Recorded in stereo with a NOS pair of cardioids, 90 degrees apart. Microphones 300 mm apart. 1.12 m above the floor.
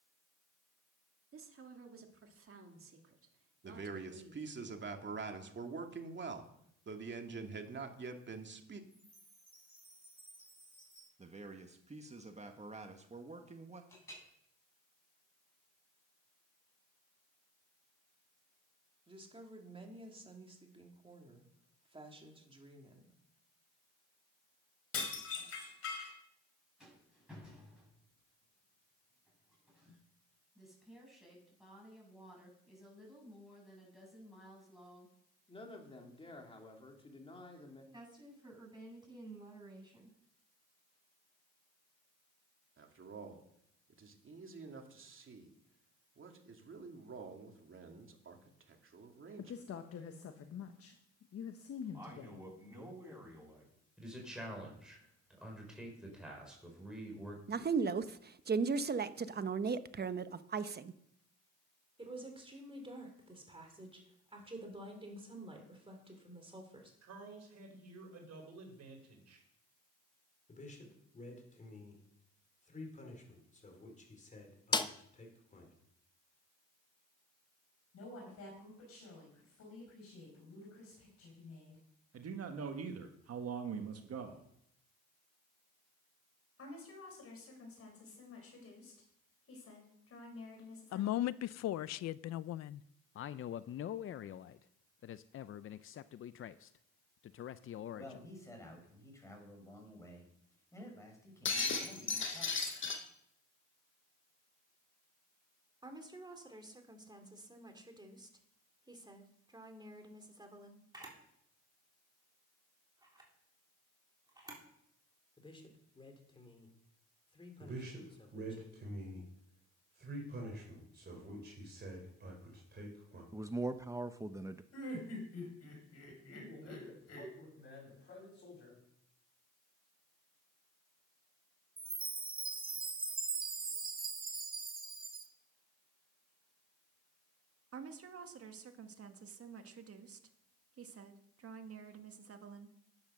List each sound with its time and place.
1.3 s a woman speaking: 50° right, 2.5 m
3.6 s a man speaking: 40° right, 2 m
8.9 s a chime: 10° right, 9 m
11.2 s a man speaking: 25° right, 1.5 m
13.9 s a clink: 10° left, 7.5 m
19.1 s a woman speaking: 20° right, 3 m
24.9 s dishes clattering: 55° left, 4.5 m
26.8 s a rattle: 5° right, 8 m
30.6 s a woman speaking: straight ahead, 8 m
35.5 s a man speaking: 20° left, 3 m
37.9 s a woman speaking: 15° right, 9 m
42.8 s a man speaking: 45° right, 3 m
49.4 s a woman speaking: 60° left, 1.4 m
51.9 s a man speaking: 10° right, 9.5 m
54.0 s a man speaking: 5° right, 5 m
57.5 s a woman speaking: 35° right, 0.9 m
62.0 s a woman speaking: 20° right, 4 m
67.0 s a man speaking: 65° right, 5.5 m
70.5 s a man speaking: 25° left, 4.5 m
74.7 s a snare drum: 15° left, 0.8 m
77.9 s a woman speaking: 70° left, 5.5 m
82.1 s a man speaking: 60° right, 1.6 m
86.6 s a woman speaking: 55° left, 6.5 m
90.9 s a woman speaking: 70° left, 0.6 m
93.2 s a man speaking: 45° left, 0.5 m
98.0 s a man speaking: 10° left, 6 m
101.5 s breaking glass: 45° left, 3.5 m
105.8 s a woman speaking: 15° right, 3 m
110.9 s a camera shutter: 15° right, 4 m
115.4 s a man speaking: 20° left, 4 m
117.6 s a man speaking: 35° right, 3.5 m
123.3 s a man speaking: 10° right, 0.7 m
124.7 s laughter: 60° left, 6.5 m
126.3 s a man speaking: 40° left, 7.5 m
131.8 s a chime: 30° right, 2 m
137.7 s a woman speaking: 55° right, 1.8 m